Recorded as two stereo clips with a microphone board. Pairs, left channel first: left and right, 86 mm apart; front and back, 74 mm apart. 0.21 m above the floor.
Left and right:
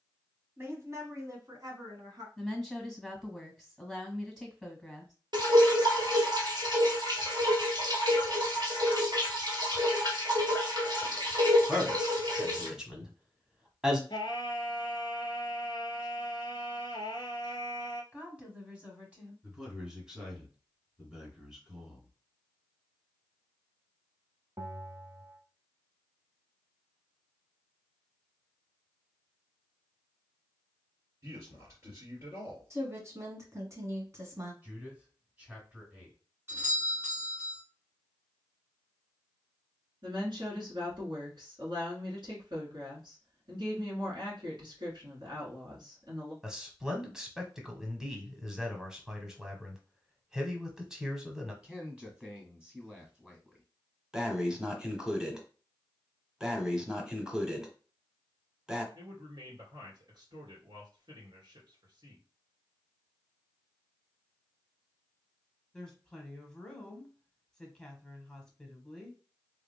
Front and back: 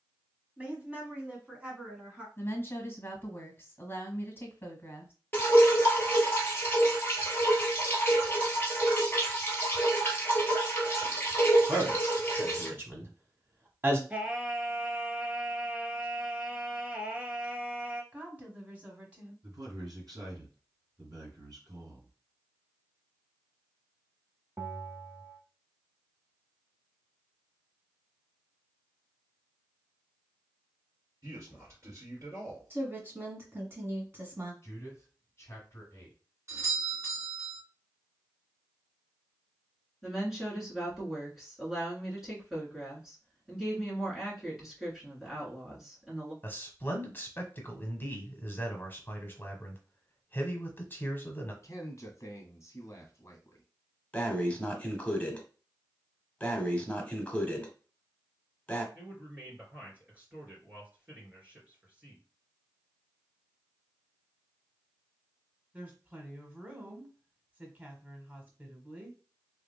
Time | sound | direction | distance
0.6 | a woman speaking | 125° right | 1.5 m
2.4 | a woman speaking | 10° right | 1.5 m
5.3 | dripping | 60° right | 1.6 m
11.7 | a man speaking | 165° right | 1.2 m
14.1 | singing | 120° left | 0.9 m
18.1 | a woman speaking | 140° right | 1.4 m
19.4 | a man speaking | 170° right | 2.5 m
24.6 | a bell | 130° right | 0.6 m
31.2 | a man speaking | 140° right | 3 m
32.7 | a woman speaking | 130° right | 1.9 m
34.6 | a man speaking | 25° right | 2 m
36.5 | a doorbell | 145° right | 3 m
40.0 | a woman speaking | 95° right | 2.5 m
46.4 | a man speaking | 15° right | 1.0 m
51.6 | a man speaking | 15° right | 1.5 m
54.1 | breathing | 25° right | 0.8 m
59.0 | a man speaking | 110° right | 2.5 m
65.7 | a woman speaking | 165° left | 1.3 m